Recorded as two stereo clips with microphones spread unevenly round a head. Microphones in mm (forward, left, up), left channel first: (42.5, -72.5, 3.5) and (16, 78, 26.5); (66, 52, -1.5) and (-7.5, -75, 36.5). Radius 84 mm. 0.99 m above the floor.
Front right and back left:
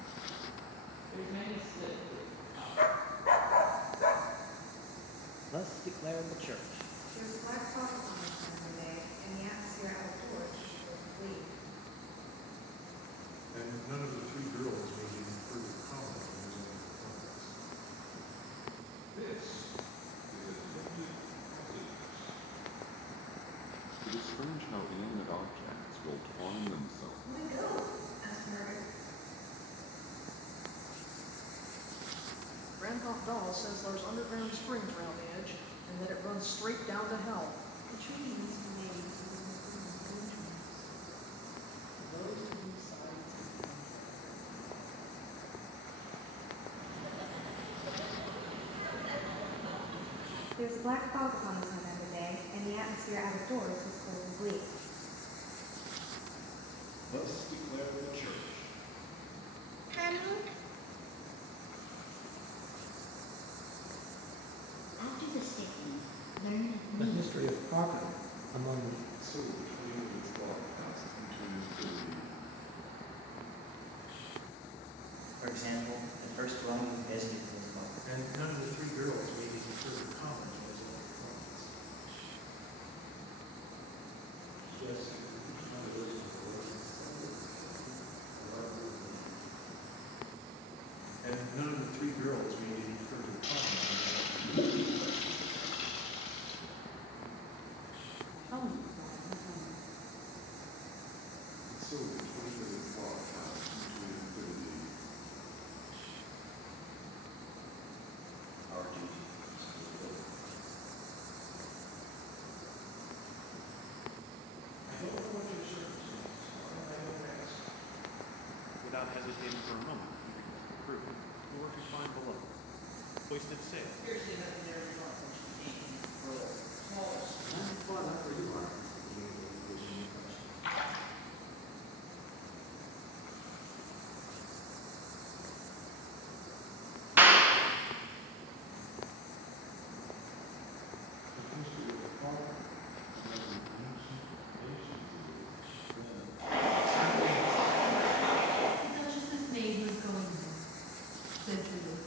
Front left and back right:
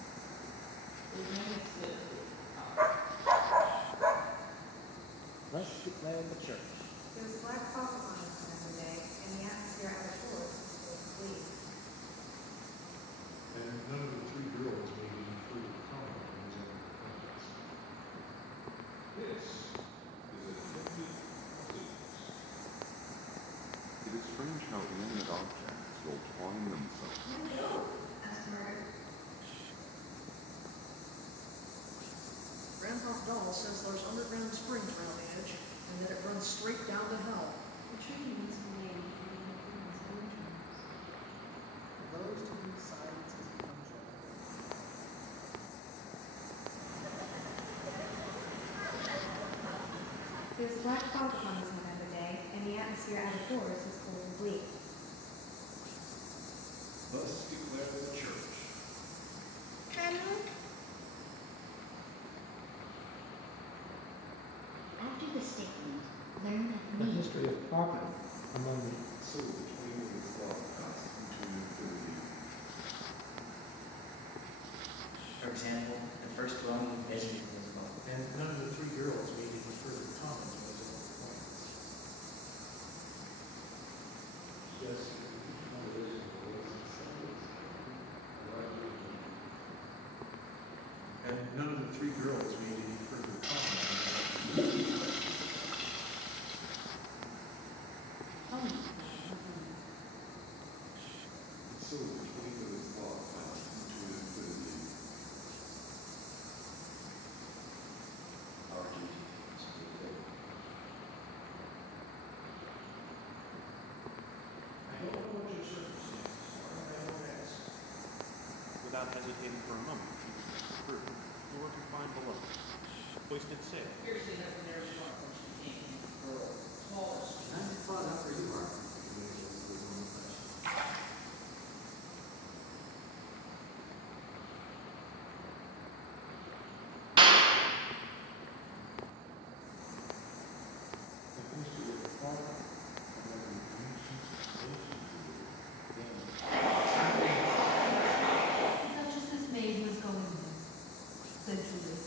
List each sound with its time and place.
1.1 s a man speaking: 160° left, 3.5 m
2.8 s a dog barking: 75° right, 0.8 m
5.5 s a man speaking: 5° left, 0.8 m
7.2 s a woman speaking: 145° left, 3.5 m
13.5 s a man speaking: 5° left, 2.5 m
19.1 s a man speaking: 125° left, 2.5 m
24.1 s a man speaking: 40° right, 0.7 m
27.2 s a woman speaking: 80° left, 3.5 m
32.8 s a woman speaking: 155° right, 1.3 m
37.9 s a woman speaking: 135° left, 2.5 m
42.0 s a man speaking: 45° right, 2.5 m
46.7 s laughter: 160° left, 0.8 m
50.6 s a woman speaking: 35° left, 1.3 m
57.1 s a man speaking: 135° right, 1.7 m
59.9 s a child speaking: 80° left, 0.8 m
65.0 s a woman speaking: 80° right, 1.2 m
67.0 s a man speaking: 80° left, 1.1 m
69.1 s a man speaking: 140° left, 3.5 m
75.4 s a man speaking: 65° left, 3 m
78.0 s a man speaking: 110° left, 2.5 m
84.5 s a man speaking: 135° left, 4.5 m
91.2 s a man speaking: 110° right, 2 m
93.4 s a toilet flushing: 75° right, 0.8 m
98.3 s a woman speaking: 175° left, 1.8 m
101.7 s a man speaking: straight behind, 2.5 m
108.7 s a man speaking: 175° left, 4 m
114.9 s a man speaking: 170° left, 5 m
118.8 s a man speaking: 65° right, 1.1 m
124.0 s a man speaking: 150° left, 4.5 m
127.4 s a man speaking: 135° right, 3 m
130.6 s a splash: 95° right, 1.1 m
137.2 s a clap: straight behind, 0.6 m
141.4 s a man speaking: 115° left, 1.6 m
146.4 s boiling: 165° right, 5 m
148.8 s a woman speaking: 140° left, 5.5 m